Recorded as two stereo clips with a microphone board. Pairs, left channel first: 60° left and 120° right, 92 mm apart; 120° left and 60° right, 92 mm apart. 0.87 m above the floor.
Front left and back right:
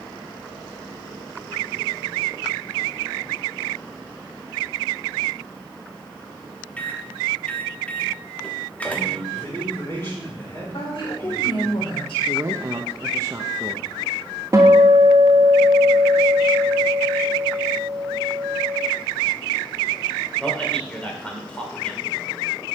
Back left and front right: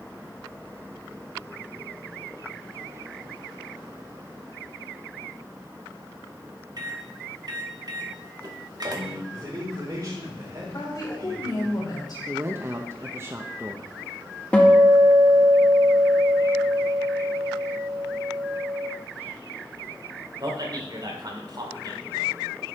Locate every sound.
6.8 s a microwave: 15° right, 1.2 m
9.3 s a man speaking: straight ahead, 4.5 m
10.7 s a woman speaking: 75° left, 2.5 m
12.3 s a man speaking: 95° right, 0.7 m
14.5 s a guitar: 170° right, 1.5 m
20.4 s a man speaking: 20° right, 2.5 m